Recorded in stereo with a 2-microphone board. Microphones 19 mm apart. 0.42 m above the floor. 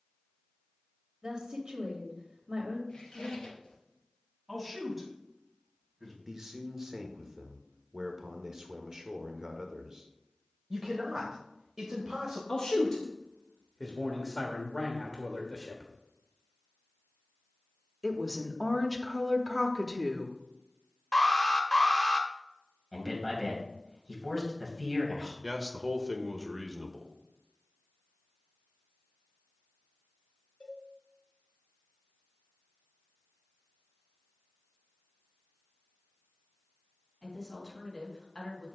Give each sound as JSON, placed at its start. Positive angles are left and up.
{"t": 1.2, "sound": "a woman speaking", "side_deg": -55, "distance_m": 2.5}
{"t": 2.9, "sound": "a squeak", "side_deg": 50, "distance_m": 3.0}
{"t": 4.5, "sound": "a man speaking", "side_deg": -5, "distance_m": 3.5}
{"t": 6.3, "sound": "a man speaking", "side_deg": -30, "distance_m": 1.0}
{"t": 10.7, "sound": "a man speaking", "side_deg": -30, "distance_m": 1.3}
{"t": 12.5, "sound": "a man speaking", "side_deg": 40, "distance_m": 1.0}
{"t": 18.0, "sound": "a woman speaking", "side_deg": 15, "distance_m": 0.8}
{"t": 21.1, "sound": "an alarm", "side_deg": 55, "distance_m": 1.0}
{"t": 22.9, "sound": "a man speaking", "side_deg": -5, "distance_m": 2.5}
{"t": 25.4, "sound": "a man speaking", "side_deg": -35, "distance_m": 1.0}
{"t": 30.6, "sound": "a cowbell", "side_deg": 70, "distance_m": 3.0}
{"t": 37.2, "sound": "a woman speaking", "side_deg": 25, "distance_m": 4.0}